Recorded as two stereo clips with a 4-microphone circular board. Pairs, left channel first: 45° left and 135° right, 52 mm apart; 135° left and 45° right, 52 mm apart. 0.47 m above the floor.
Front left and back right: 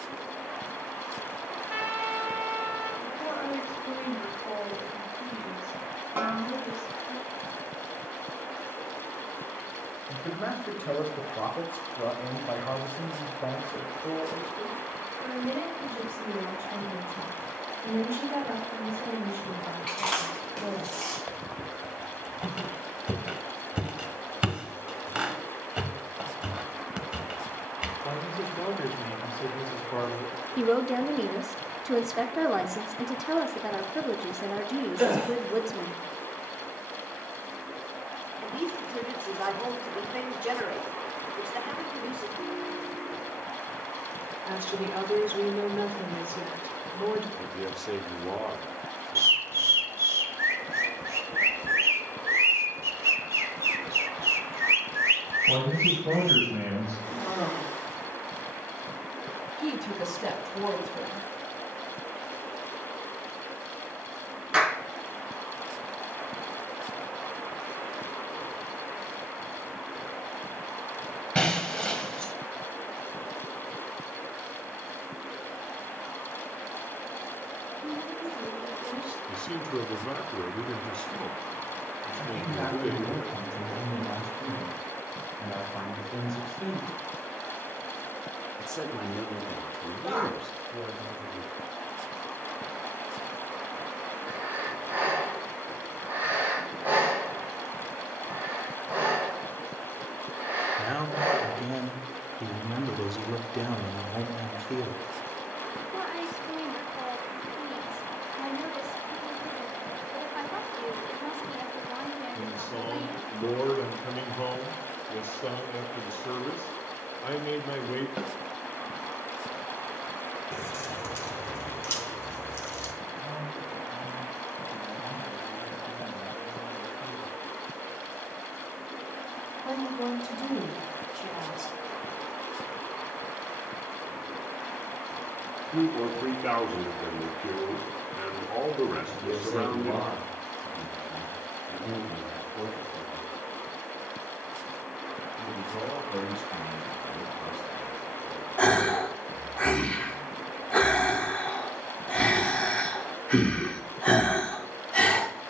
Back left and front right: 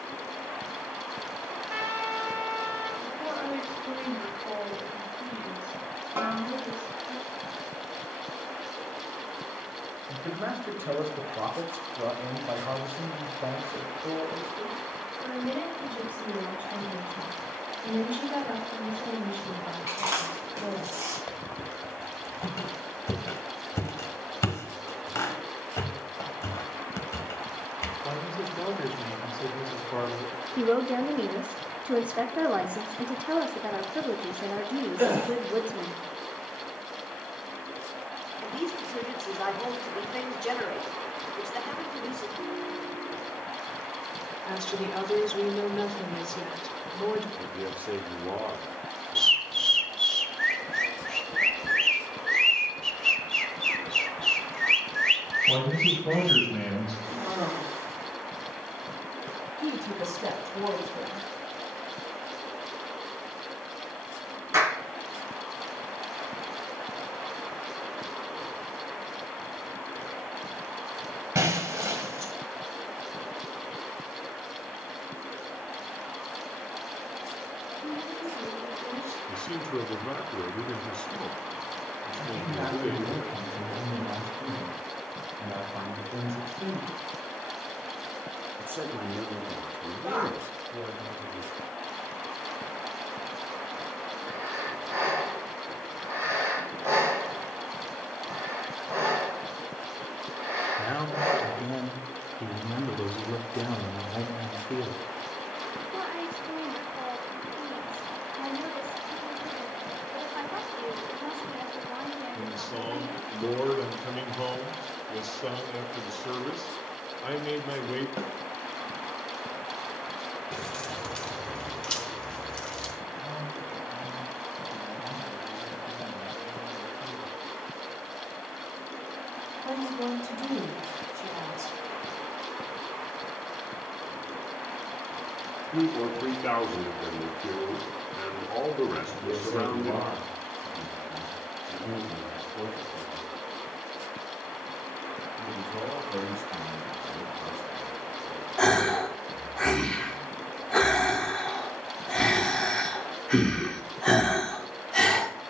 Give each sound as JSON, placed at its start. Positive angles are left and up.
{"t": 1.4, "sound": "a trumpet", "azimuth_deg": -80, "distance_m": 2.5}
{"t": 3.0, "sound": "a woman speaking", "azimuth_deg": 15, "distance_m": 2.5}
{"t": 6.2, "sound": "a snare drum", "azimuth_deg": -90, "distance_m": 1.7}
{"t": 10.1, "sound": "a man speaking", "azimuth_deg": -5, "distance_m": 1.6}
{"t": 15.2, "sound": "a woman speaking", "azimuth_deg": -105, "distance_m": 3.0}
{"t": 19.9, "sound": "chewing", "azimuth_deg": -30, "distance_m": 4.5}
{"t": 21.3, "sound": "a squeak", "azimuth_deg": 155, "distance_m": 1.0}
{"t": 28.0, "sound": "a man speaking", "azimuth_deg": 75, "distance_m": 1.4}
{"t": 30.6, "sound": "a woman speaking", "azimuth_deg": -65, "distance_m": 0.7}
{"t": 35.0, "sound": "a gasp", "azimuth_deg": -80, "distance_m": 1.7}
{"t": 38.4, "sound": "a woman speaking", "azimuth_deg": -160, "distance_m": 1.4}
{"t": 42.4, "sound": "a ringtone", "azimuth_deg": -120, "distance_m": 2.5}
{"t": 44.5, "sound": "a woman speaking", "azimuth_deg": -155, "distance_m": 1.1}
{"t": 47.4, "sound": "a man speaking", "azimuth_deg": -55, "distance_m": 1.0}
{"t": 49.1, "sound": "a bird", "azimuth_deg": -145, "distance_m": 0.9}
{"t": 55.5, "sound": "a man speaking", "azimuth_deg": -150, "distance_m": 3.0}
{"t": 57.0, "sound": "a cough", "azimuth_deg": -15, "distance_m": 5.5}
{"t": 59.6, "sound": "a woman speaking", "azimuth_deg": -55, "distance_m": 3.0}
{"t": 64.5, "sound": "a clap", "azimuth_deg": -65, "distance_m": 4.0}
{"t": 71.3, "sound": "breaking glass", "azimuth_deg": -30, "distance_m": 0.9}
{"t": 77.8, "sound": "a woman speaking", "azimuth_deg": -70, "distance_m": 5.0}
{"t": 79.3, "sound": "a man speaking", "azimuth_deg": 85, "distance_m": 0.8}
{"t": 82.2, "sound": "a man speaking", "azimuth_deg": -30, "distance_m": 3.5}
{"t": 88.6, "sound": "a man speaking", "azimuth_deg": -30, "distance_m": 0.9}
{"t": 90.0, "sound": "a man speaking", "azimuth_deg": -90, "distance_m": 3.0}
{"t": 94.3, "sound": "breathing", "azimuth_deg": -80, "distance_m": 4.0}
{"t": 100.8, "sound": "a man speaking", "azimuth_deg": 130, "distance_m": 0.9}
{"t": 105.8, "sound": "a woman speaking", "azimuth_deg": -70, "distance_m": 0.9}
{"t": 112.3, "sound": "a man speaking", "azimuth_deg": 50, "distance_m": 1.2}
{"t": 118.2, "sound": "a snare drum", "azimuth_deg": -65, "distance_m": 0.7}
{"t": 120.5, "sound": "keys jangling", "azimuth_deg": 65, "distance_m": 1.2}
{"t": 123.1, "sound": "a man speaking", "azimuth_deg": -150, "distance_m": 2.5}
{"t": 129.7, "sound": "a woman speaking", "azimuth_deg": -60, "distance_m": 4.0}
{"t": 135.7, "sound": "a man speaking", "azimuth_deg": -160, "distance_m": 1.3}
{"t": 139.0, "sound": "a man speaking", "azimuth_deg": -65, "distance_m": 5.5}
{"t": 145.4, "sound": "a man speaking", "azimuth_deg": -60, "distance_m": 4.5}
{"t": 148.6, "sound": "a gasp", "azimuth_deg": 75, "distance_m": 0.8}